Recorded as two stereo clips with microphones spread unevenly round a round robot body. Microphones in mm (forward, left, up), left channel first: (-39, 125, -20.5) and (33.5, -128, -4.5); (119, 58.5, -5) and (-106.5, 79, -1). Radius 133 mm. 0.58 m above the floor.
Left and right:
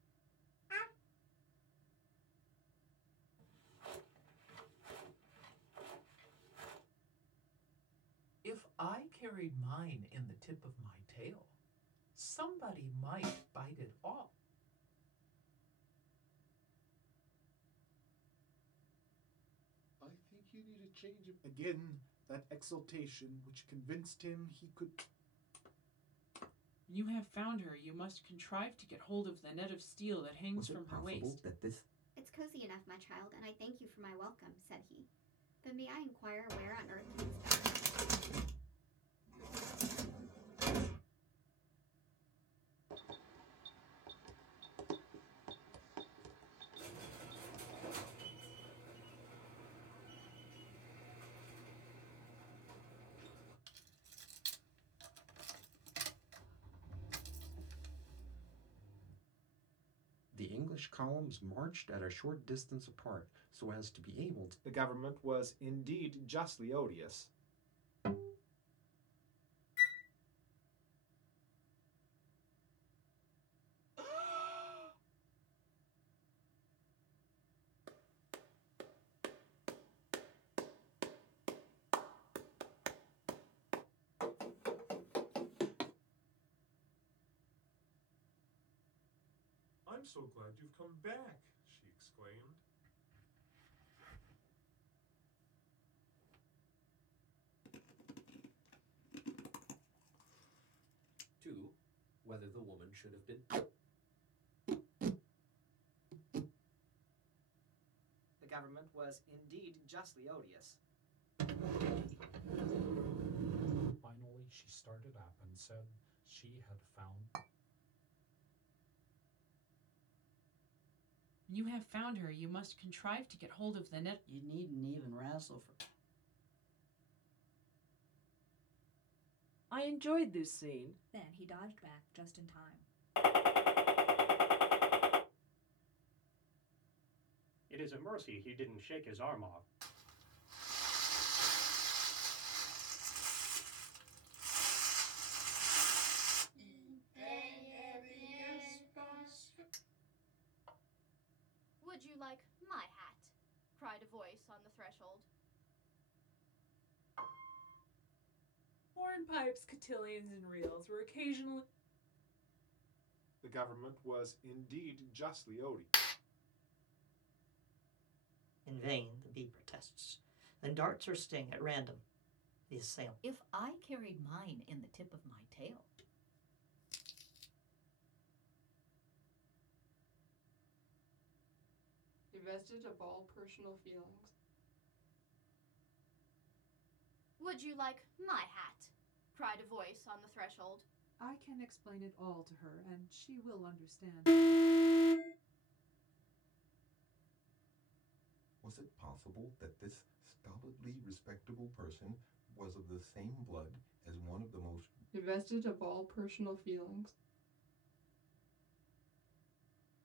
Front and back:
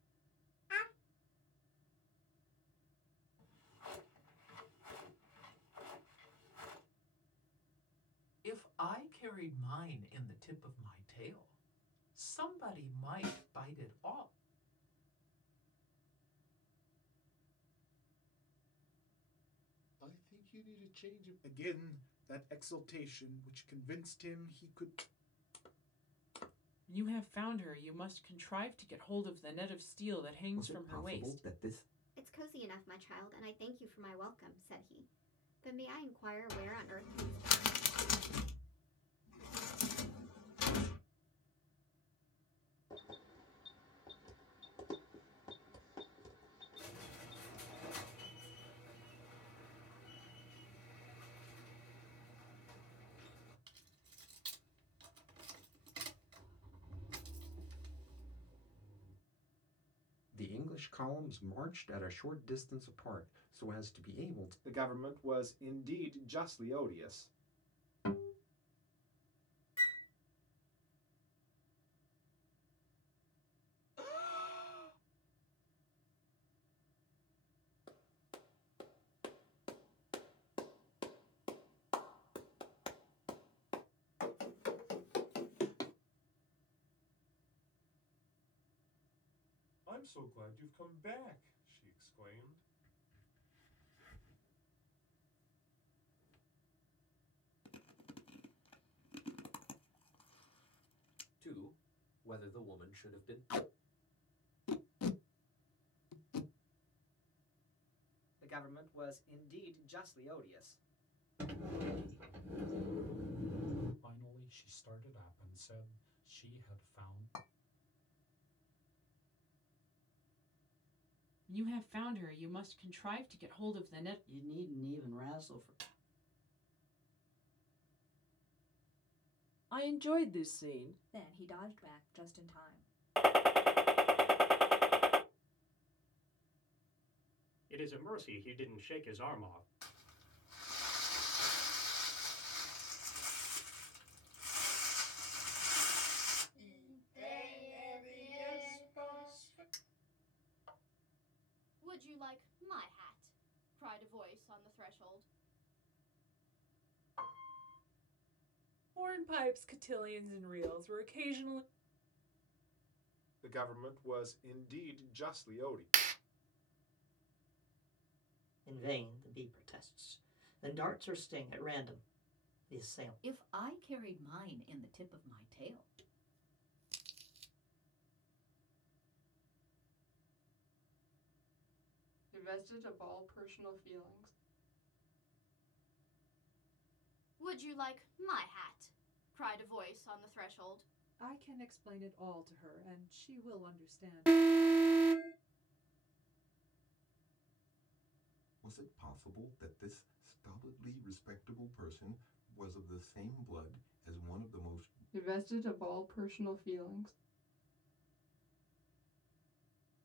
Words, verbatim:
If I carried mine in the tip of my tail, somebody might bite it off. I think you need to change it. Again, that exultation which convinced him he could... You have found her. You must contrive to get hold of the net of steel that hangs from her waist. That this... It's cozy enough, my child, and I thank you for my welcome, said he. But may I inquire where on earth he is The English columns marched at a short distance apart, so as to be able to... The government was indeed justly odious. I'm so glad you've come back, she exclaimed. Two, whether the woman should have been... The government was indeed justly odious. Finally, she started up and said she had found... You have found her. You must contrive to get hold of the net. You needn't even wrestle for... I enjoyed this scene. Then he dodged back just in time. It is a mercy he didn't shake his arm off. Would you like my hat? Cried a voice on the threshold. Hornpipes, cotillions, and reels were occasionally... The government was indeed justly odious. In vain the bee protests. Then darts her sting at random. The assailant. If I carried mine in the tip of my tail... Divested of all personal feelings. Would you like my hat? Cried a voice on the threshold. I can explain it all to her, and she will understand. Was it possible that this stolidly respectable person was of the same blood as one of the most... Divested of all personal feelings.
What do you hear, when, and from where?
0.7 s a child speaking: 30° left, 0.8 m
3.4 s a drawer: 25° right, 2 m
8.4 s a woman speaking: 10° left, 1.9 m
13.2 s a snare drum: 50° right, 1.6 m
20.0 s a man speaking: 25° left, 1.0 m
21.4 s a man speaking: straight ahead, 1.0 m
25.0 s chopping: 55° left, 0.7 m
26.9 s a woman speaking: 65° left, 0.8 m
30.6 s a man speaking: 45° right, 1.0 m
32.2 s a woman speaking: 25° right, 1.2 m
36.5 s a cupboard door: 5° left, 0.7 m
42.9 s keys jangling: 80° right, 0.8 m
46.8 s a squeak: 15° right, 1.5 m
53.7 s keys jangling: 120° right, 0.8 m
60.3 s a man speaking: 40° right, 0.9 m
64.7 s a man speaking: 125° right, 0.6 m
68.0 s a guitar: 15° right, 2.0 m
69.8 s a flute: 60° left, 0.7 m
74.0 s a gasp: 20° right, 0.7 m
77.9 s a clap: 60° right, 0.5 m
84.2 s running footsteps: 25° left, 1.8 m; by 85.9 s 90° right, 0.5 m
89.9 s a man speaking: 55° right, 1.7 m
92.8 s a crack: 15° right, 1.7 m
97.7 s chewing: 60° left, 0.8 m
101.4 s a man speaking: 20° right, 1.8 m
103.5 s tape being pulled: 15° right, 0.5 m
108.4 s a man speaking: 35° right, 1.4 m
111.4 s a sliding door: 105° right, 0.7 m
114.0 s a man speaking: 10° left, 1.9 m
117.3 s a clink: 40° right, 0.7 m
121.5 s a woman speaking: 95° right, 1.0 m
124.3 s a man speaking: 100° right, 1.2 m
125.8 s a snare drum: 160° left, 0.7 m
129.7 s a woman speaking: 10° left, 0.6 m
131.1 s a woman speaking: 55° right, 0.9 m
133.2 s a gunshot: 85° left, 0.6 m
137.7 s a man speaking: 20° left, 1.1 m
139.8 s crumpling: 40° right, 1.4 m
146.6 s singing: 25° right, 2.0 m
149.7 s a clink: 10° left, 1.2 m
151.8 s a woman speaking: 170° right, 0.7 m
157.2 s a piano: 75° right, 1.8 m
159.0 s a woman speaking: 140° left, 0.7 m
160.6 s a whoosh: 20° right, 1.5 m
163.4 s a man speaking: 20° right, 1.3 m
165.9 s a clap: 155° left, 0.5 m
168.7 s a man speaking: 70° right, 0.9 m
173.2 s a woman speaking: 130° right, 0.7 m
176.0 s a crack: 120° left, 0.6 m
182.3 s a woman speaking: 25° right, 2.5 m
187.4 s a woman speaking: 15° right, 1.1 m
191.2 s a woman speaking: 140° right, 1.0 m
194.3 s an alarm: 90° left, 0.8 m
198.6 s a man speaking: 10° right, 2 m
205.1 s a woman speaking: 70° right, 1.3 m